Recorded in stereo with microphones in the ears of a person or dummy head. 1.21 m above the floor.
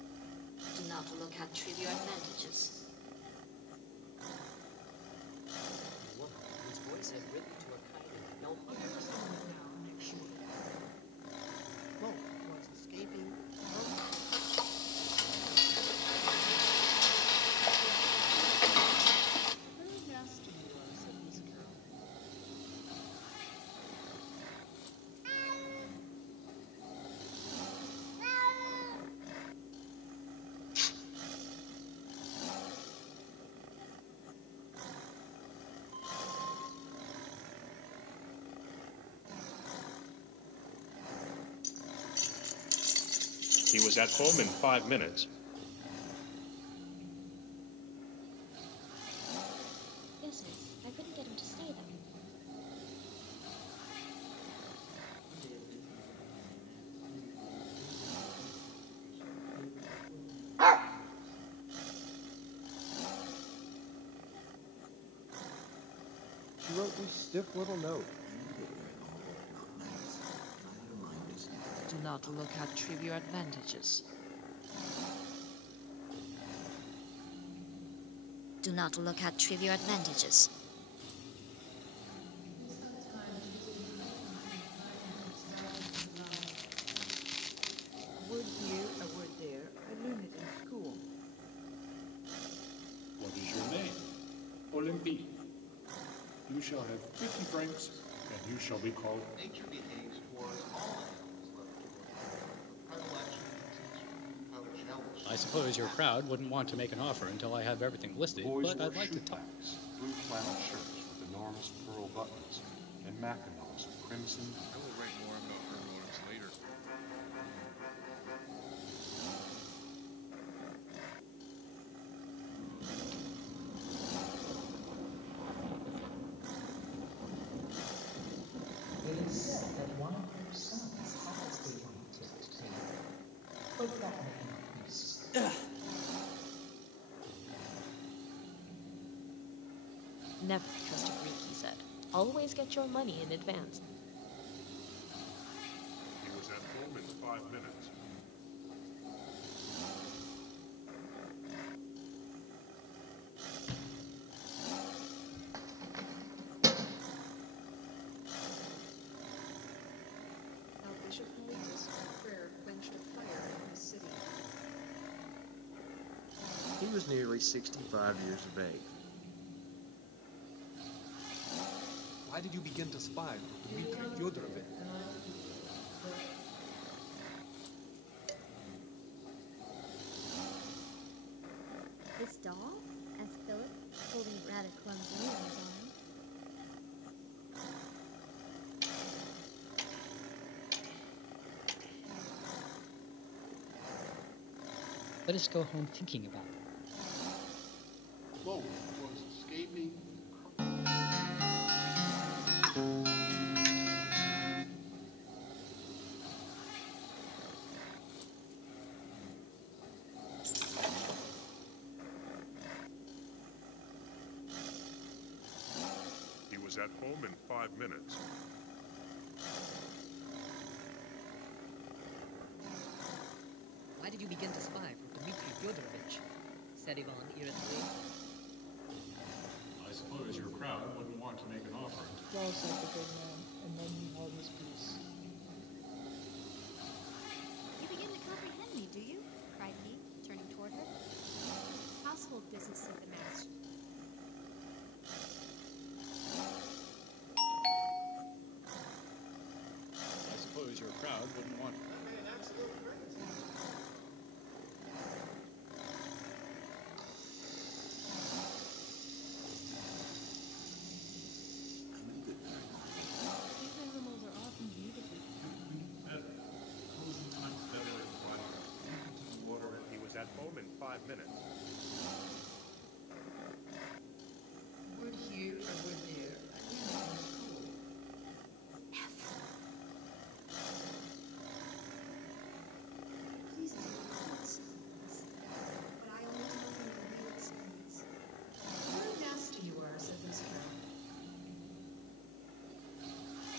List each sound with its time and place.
0.8 s a woman speaking: centre (ahead or behind), 4 m; by 2.8 s 10° right (ahead or behind), 3 m
6.0 s a man speaking: 70° left (ahead or behind), 3.5 m
8.7 s a woman speaking: 85° right, 10 m
12.0 s a man speaking: 75° left (ahead or behind), 1.6 m
14.0 s frying: 20° left (ahead or behind), 0.9 m
19.6 s a woman speaking: 60° left (ahead or behind), 3.5 m
25.2 s a cat meowing: 40° right (ahead or behind), 0.9 m
30.8 s tearing paper: 50° left (ahead or behind), 1.5 m
35.9 s a flute: 35° right (ahead or behind), 7 m
41.6 s keys jangling: 20° right (ahead or behind), 3.5 m
43.7 s a man speaking: 40° left (ahead or behind), 1.2 m
50.2 s a woman speaking: 25° right (ahead or behind), 1.5 m
55.3 s a man speaking: 35° right (ahead or behind), 9 m
60.6 s a dog barking: 15° right (ahead or behind), 0.6 m
66.6 s a man speaking: 15° right (ahead or behind), 0.7 m
68.2 s a man speaking: 70° right (ahead or behind), 8.5 m
71.9 s a woman speaking: 5° left (ahead or behind), 0.5 m
78.6 s a woman speaking: 55° left (ahead or behind), 0.5 m
82.6 s a woman speaking: 75° right (ahead or behind), 7.5 m
85.6 s a crack: centre (ahead or behind), 0.9 m
88.2 s a woman speaking: 15° right (ahead or behind), 1.4 m
93.2 s a man speaking: 45° left (ahead or behind), 3 m
99.4 s a man speaking: 5° right (ahead or behind), 9 m
105.2 s a man speaking: 35° left (ahead or behind), 0.7 m
108.3 s a man speaking: 10° right (ahead or behind), 2 m
114.7 s a man speaking: 60° right (ahead or behind), 1.3 m
116.6 s a violin: 75° left (ahead or behind), 4.5 m
122.5 s snoring: 30° right (ahead or behind), 1.7 m
129.0 s a woman speaking: 25° right (ahead or behind), 5.5 m
135.3 s a gasp: 55° left (ahead or behind), 1.5 m
140.4 s a woman speaking: 65° left (ahead or behind), 0.8 m
146.2 s a man speaking: 80° left, 3.5 m
150.2 s a thud: 10° right (ahead or behind), 6.5 m
155.5 s keys jangling: 15° right (ahead or behind), 0.7 m
160.8 s a woman speaking: 55° left (ahead or behind), 3.5 m
166.8 s a man speaking: 75° right (ahead or behind), 0.8 m
172.3 s a man speaking: 20° left (ahead or behind), 1.5 m
173.6 s a woman speaking: 20° right (ahead or behind), 9.5 m
178.3 s dishes clattering: 60° right (ahead or behind), 1.2 m
182.2 s a woman speaking: 55° right (ahead or behind), 0.6 m
188.8 s ticking: 20° right (ahead or behind), 2.5 m
195.3 s a man speaking: 30° left (ahead or behind), 0.6 m
198.4 s a man speaking: 5° left (ahead or behind), 2.5 m
200.6 s a guitar: 5° right (ahead or behind), 0.8 m
203.7 s tapping: 80° right, 2 m
210.4 s breaking glass: 35° right (ahead or behind), 4 m
216.5 s a man speaking: 70° left (ahead or behind), 0.7 m
222.1 s knocking: 55° right (ahead or behind), 6 m
224.0 s a man speaking: 40° right (ahead or behind), 0.6 m
229.8 s a man speaking: centre (ahead or behind), 8 m
232.3 s a woman speaking: 30° right (ahead or behind), 1.4 m
237.8 s a woman speaking: 60° left (ahead or behind), 0.9 m
242.0 s a woman speaking: 45° right (ahead or behind), 1.2 m
247.4 s a doorbell: 5° left (ahead or behind), 1.3 m
250.2 s a man speaking: 45° left (ahead or behind), 1.1 m
251.9 s a man speaking: 60° right (ahead or behind), 5 m
256.9 s a running tap: 65° right (ahead or behind), 6.5 m
261.9 s a man speaking: 80° right, 3 m
263.6 s a woman speaking: 5° left (ahead or behind), 1.0 m
265.4 s a man speaking: 85° right, 6 m
269.9 s a man speaking: 10° right (ahead or behind), 1.1 m
274.8 s a woman speaking: 50° right (ahead or behind), 6 m
278.9 s whispering: 70° right (ahead or behind), 0.9 m
283.4 s a woman speaking: 75° right (ahead or behind), 7.5 m
288.8 s a woman speaking: 80° right, 4.5 m